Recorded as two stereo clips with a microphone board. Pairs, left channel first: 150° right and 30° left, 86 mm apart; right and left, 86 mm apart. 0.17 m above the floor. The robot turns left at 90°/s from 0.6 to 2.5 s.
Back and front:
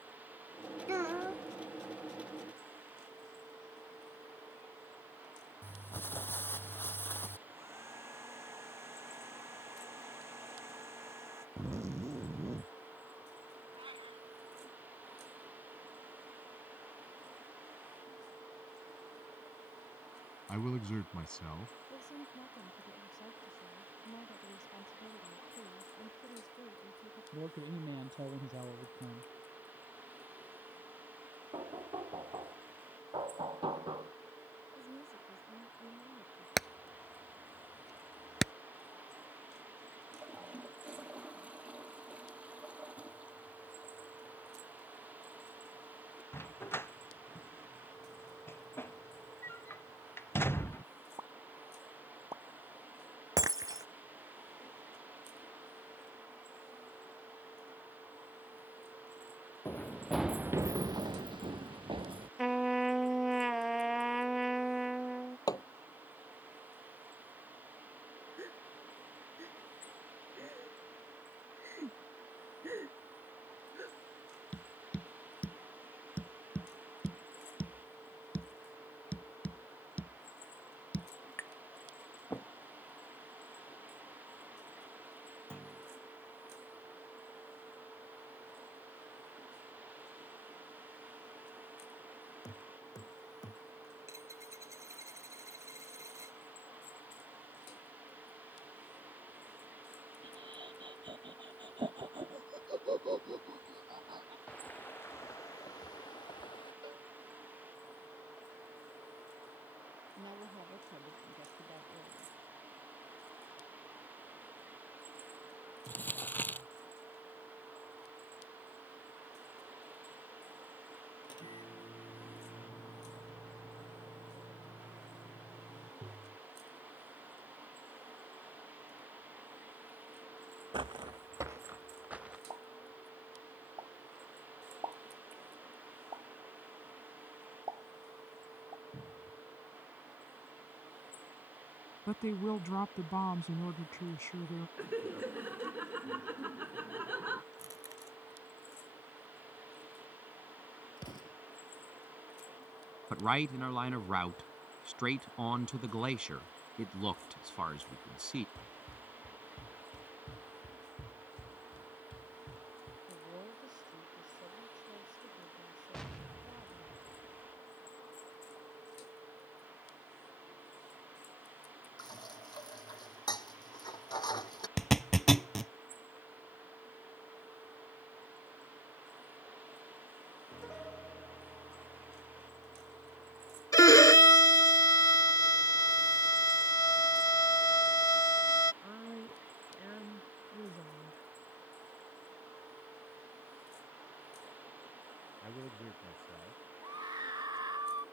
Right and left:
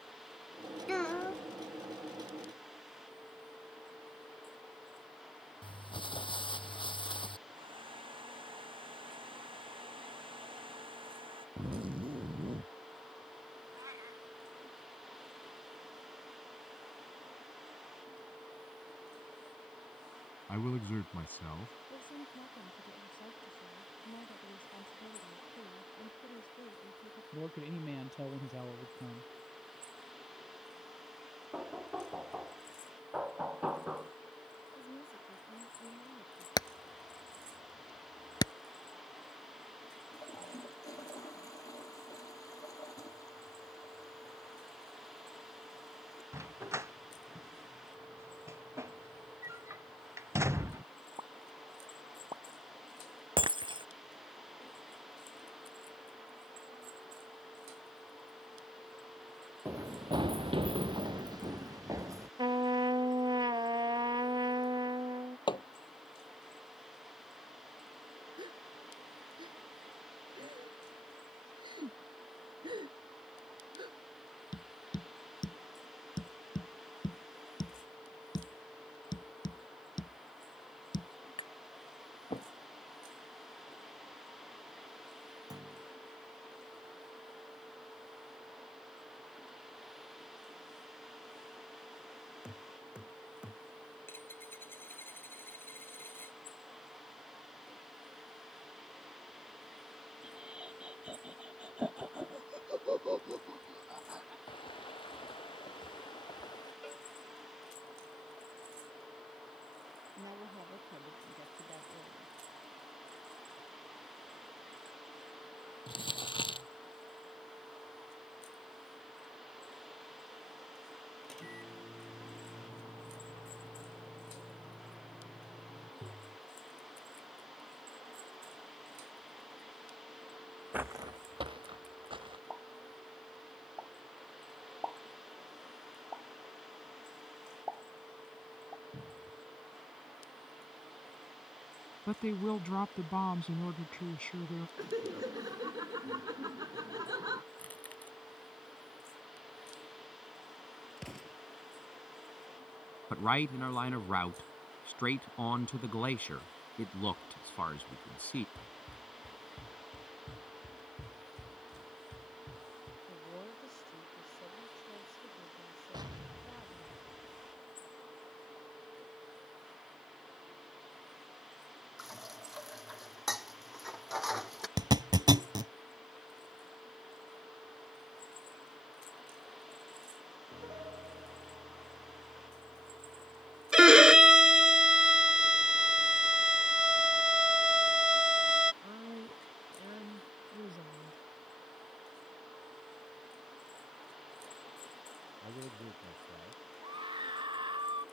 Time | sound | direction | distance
0.9 | a child speaking | straight ahead | ?
5.6 | crumpling | 85° right | ?
7.5 | a hair dryer | 90° left | ?
11.6 | a zipper | 85° left | ?
13.8 | a cat meowing | 40° left | ?
20.5 | a man speaking | 90° right | ?
21.9 | a woman speaking | 110° right | ?
27.3 | a man speaking | 5° left | ?
31.5 | knocking | 15° left | ?
34.8 | a woman speaking | 25° right | ?
36.6 | hammering | 60° right | ?
40.1 | a toilet flushing | 45° right | ?
46.3 | a dog barking | 150° left | ?
51.2 | a pop | 65° left | ?
53.4 | breaking glass | 75° left | ?
59.6 | running footsteps | 150° left | ?
62.4 | a trumpet | 120° left | ?
65.5 | hammering | 110° right | ?
68.4 | a gasp | 90° left | ?
74.5 | tapping | 75° right | ?
81.4 | tapping | 85° right | ?
85.5 | a clunk | 135° left | ?
92.5 | knocking | 170° left | ?
94.1 | a dropped coin | 25° right | ?
100.2 | laughter | 10° left | ?
104.5 | footsteps | 70° right | ?
106.8 | a cowbell | straight ahead | ?
110.2 | a woman speaking | 50° left | ?
115.9 | crumpling | 80° right | ?
121.2 | a microwave | 175° right | ?
126.0 | tapping | 65° left | ?
130.7 | footsteps | 20° left | ?
132.5 | a pop | 10° left | ?
138.9 | a cupboard door | 110° left | ?
142.1 | a woman speaking | 155° right | ?
144.8 | laughter | 90° left | ?
147.5 | crushing | 15° right | ?
151.0 | an explosion | 175° right | ?
153.1 | a man speaking | 40° right | ?
158.6 | running footsteps | 160° left | ?
163.1 | a woman speaking | 5° right | ?
165.9 | an explosion | 125° left | ?
172.0 | dishes clattering | 175° left | ?
174.8 | a zipper | 125° left | ?
180.5 | a piano | 125° left | ?
183.7 | a violin | 170° left | ?
188.8 | a woman speaking | 95° left | ?
195.4 | a man speaking | 115° left | ?
196.8 | a scream | 70° left | ?